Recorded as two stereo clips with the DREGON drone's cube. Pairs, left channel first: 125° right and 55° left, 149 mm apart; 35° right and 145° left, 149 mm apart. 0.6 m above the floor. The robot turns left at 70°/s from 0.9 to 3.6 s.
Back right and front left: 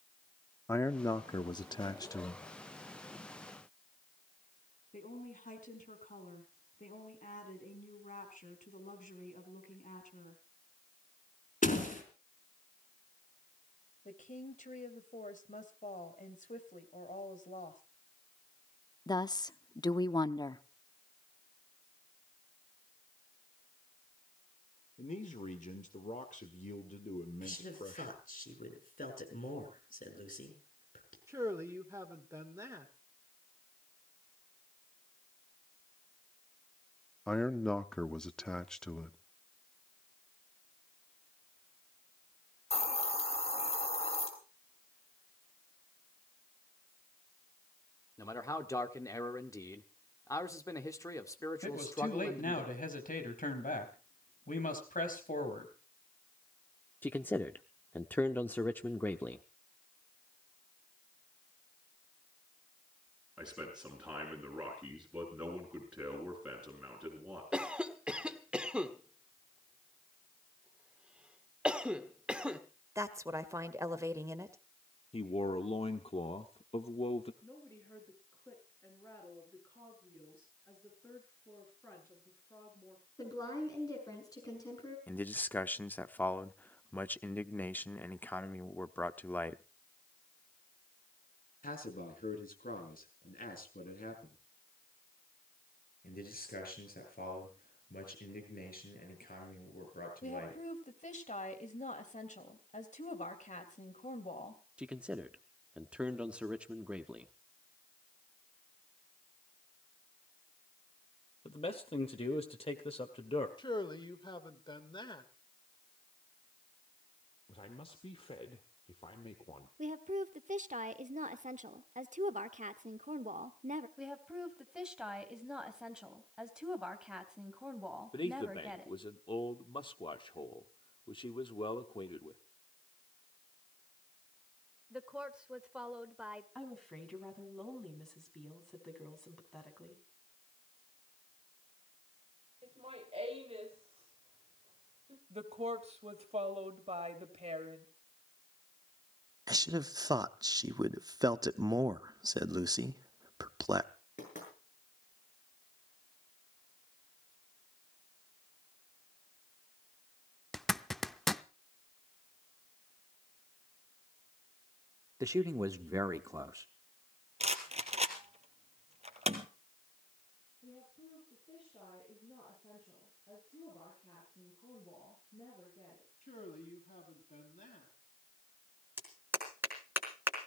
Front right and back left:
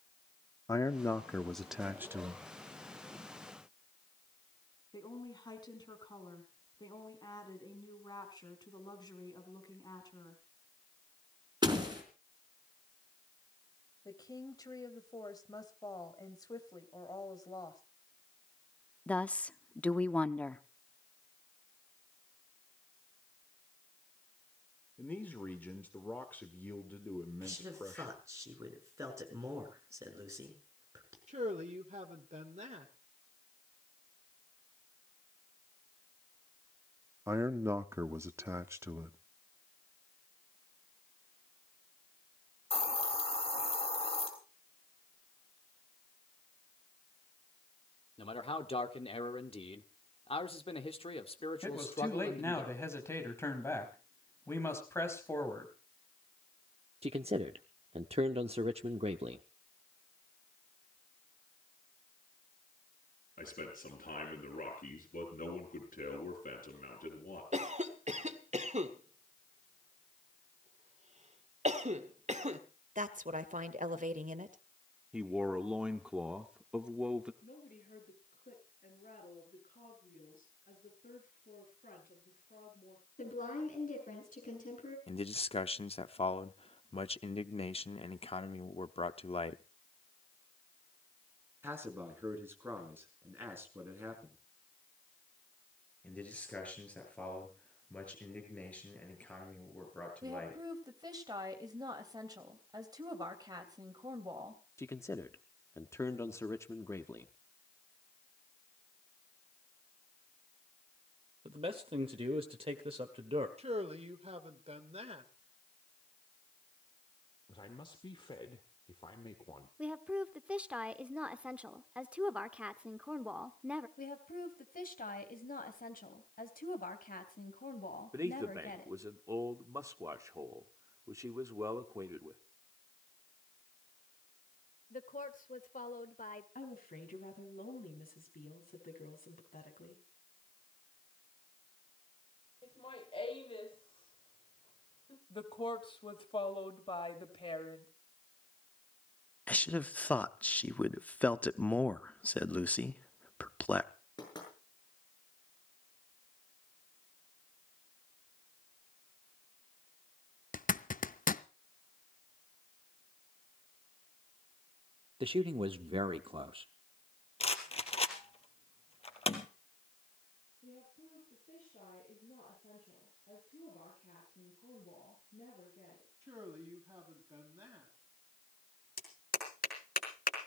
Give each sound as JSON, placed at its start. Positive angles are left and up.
{"t": 0.7, "sound": "a man speaking", "azimuth_deg": -75, "distance_m": 0.7}
{"t": 4.9, "sound": "a woman speaking", "azimuth_deg": -95, "distance_m": 5.0}
{"t": 11.6, "sound": "a door slam", "azimuth_deg": -155, "distance_m": 4.0}
{"t": 14.1, "sound": "a woman speaking", "azimuth_deg": -100, "distance_m": 2.5}
{"t": 19.1, "sound": "a woman speaking", "azimuth_deg": -105, "distance_m": 0.6}
{"t": 25.0, "sound": "a man speaking", "azimuth_deg": -110, "distance_m": 1.8}
{"t": 27.4, "sound": "a man speaking", "azimuth_deg": -145, "distance_m": 6.0}
{"t": 31.3, "sound": "a man speaking", "azimuth_deg": 120, "distance_m": 1.8}
{"t": 37.3, "sound": "a man speaking", "azimuth_deg": 160, "distance_m": 0.7}
{"t": 42.7, "sound": "a hiss", "azimuth_deg": -80, "distance_m": 3.0}
{"t": 48.2, "sound": "a man speaking", "azimuth_deg": -65, "distance_m": 1.8}
{"t": 51.6, "sound": "a man speaking", "azimuth_deg": -105, "distance_m": 4.5}
{"t": 57.0, "sound": "a man speaking", "azimuth_deg": 165, "distance_m": 0.8}
{"t": 63.4, "sound": "a man speaking", "azimuth_deg": -30, "distance_m": 7.0}
{"t": 67.5, "sound": "a cough", "azimuth_deg": 135, "distance_m": 1.7}
{"t": 73.0, "sound": "a woman speaking", "azimuth_deg": 125, "distance_m": 1.6}
{"t": 75.1, "sound": "a man speaking", "azimuth_deg": -135, "distance_m": 1.0}
{"t": 77.4, "sound": "a woman speaking", "azimuth_deg": -50, "distance_m": 10.0}
{"t": 83.2, "sound": "a woman speaking", "azimuth_deg": -60, "distance_m": 8.0}
{"t": 85.1, "sound": "a man speaking", "azimuth_deg": -50, "distance_m": 0.8}
{"t": 91.6, "sound": "a man speaking", "azimuth_deg": -140, "distance_m": 5.5}
{"t": 96.0, "sound": "a man speaking", "azimuth_deg": -115, "distance_m": 7.5}
{"t": 100.2, "sound": "a woman speaking", "azimuth_deg": -155, "distance_m": 3.5}
{"t": 104.8, "sound": "a man speaking", "azimuth_deg": -15, "distance_m": 1.0}
{"t": 111.5, "sound": "a man speaking", "azimuth_deg": -170, "distance_m": 1.7}
{"t": 113.6, "sound": "a man speaking", "azimuth_deg": 180, "distance_m": 2.0}
{"t": 117.5, "sound": "a man speaking", "azimuth_deg": -85, "distance_m": 1.7}
{"t": 119.8, "sound": "a woman speaking", "azimuth_deg": 65, "distance_m": 1.1}
{"t": 124.0, "sound": "a woman speaking", "azimuth_deg": -30, "distance_m": 3.0}
{"t": 128.1, "sound": "a man speaking", "azimuth_deg": -155, "distance_m": 1.5}
{"t": 134.9, "sound": "a woman speaking", "azimuth_deg": -30, "distance_m": 1.8}
{"t": 136.6, "sound": "a woman speaking", "azimuth_deg": -40, "distance_m": 5.0}
{"t": 142.6, "sound": "laughter", "azimuth_deg": 15, "distance_m": 3.0}
{"t": 145.3, "sound": "a woman speaking", "azimuth_deg": 15, "distance_m": 3.0}
{"t": 149.5, "sound": "a man speaking", "azimuth_deg": 35, "distance_m": 0.6}
{"t": 154.2, "sound": "knocking", "azimuth_deg": -95, "distance_m": 8.0}
{"t": 160.5, "sound": "a zipper", "azimuth_deg": -35, "distance_m": 0.5}
{"t": 165.2, "sound": "a man speaking", "azimuth_deg": 115, "distance_m": 0.8}
{"t": 167.4, "sound": "a rattle", "azimuth_deg": 10, "distance_m": 2.0}
{"t": 170.6, "sound": "a woman speaking", "azimuth_deg": -65, "distance_m": 9.0}
{"t": 176.2, "sound": "a man speaking", "azimuth_deg": -145, "distance_m": 4.5}
{"t": 179.0, "sound": "a clap", "azimuth_deg": -20, "distance_m": 4.5}